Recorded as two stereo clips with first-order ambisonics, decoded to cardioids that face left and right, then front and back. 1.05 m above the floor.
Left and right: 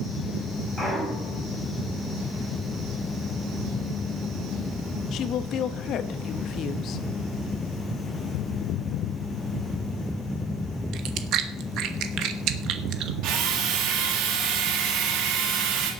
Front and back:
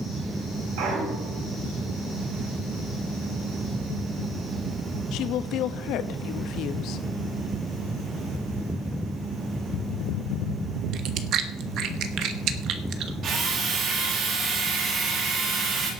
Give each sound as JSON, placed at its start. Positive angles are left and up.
{"t": 0.8, "sound": "a clunk", "azimuth_deg": 180, "distance_m": 5.5}
{"t": 5.1, "sound": "a woman speaking", "azimuth_deg": 40, "distance_m": 1.1}
{"t": 10.9, "sound": "chewing", "azimuth_deg": -135, "distance_m": 1.1}
{"t": 13.2, "sound": "a drill", "azimuth_deg": -125, "distance_m": 2.0}